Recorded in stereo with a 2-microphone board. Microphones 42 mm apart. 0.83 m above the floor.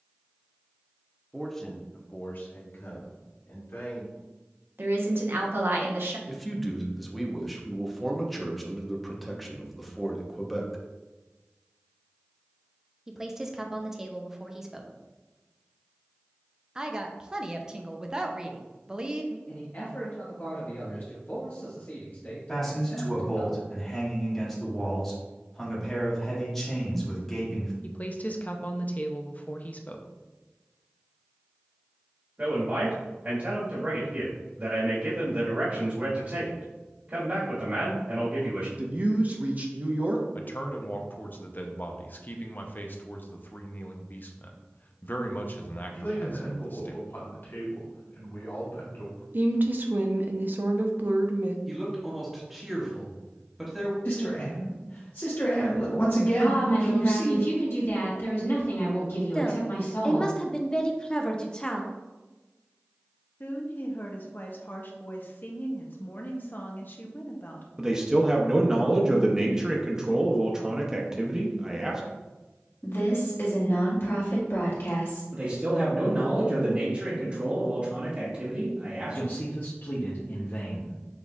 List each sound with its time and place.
1.3 s a man speaking: 5° right (ahead or behind), 0.8 m; by 4.0 s 80° left, 2 m
4.8 s a woman speaking: 60° right (ahead or behind), 0.9 m
6.3 s a man speaking: centre (ahead or behind), 0.8 m
13.1 s a woman speaking: 10° right (ahead or behind), 0.6 m
16.8 s a woman speaking: 15° right (ahead or behind), 0.5 m
19.5 s a man speaking: 45° left (ahead or behind), 1.2 m
22.5 s a man speaking: 10° left (ahead or behind), 1.6 m
27.8 s a woman speaking: 40° left (ahead or behind), 0.5 m
32.4 s a man speaking: 45° right (ahead or behind), 1.5 m
38.8 s a man speaking: 35° right (ahead or behind), 0.8 m
40.4 s a man speaking: 50° left (ahead or behind), 0.6 m
45.9 s a man speaking: 60° left (ahead or behind), 2 m
49.3 s a woman speaking: 45° right (ahead or behind), 0.6 m
51.7 s a man speaking: centre (ahead or behind), 1.1 m
54.0 s a man speaking: 45° left (ahead or behind), 0.8 m
56.4 s a woman speaking: 75° left (ahead or behind), 2 m
59.3 s a woman speaking: 20° left (ahead or behind), 0.6 m
63.4 s a woman speaking: 50° left (ahead or behind), 0.7 m
67.8 s a man speaking: 15° right (ahead or behind), 0.6 m
72.8 s a woman speaking: 65° left (ahead or behind), 1.8 m
75.3 s a man speaking: 35° right (ahead or behind), 1.2 m
79.1 s a man speaking: 55° left (ahead or behind), 0.8 m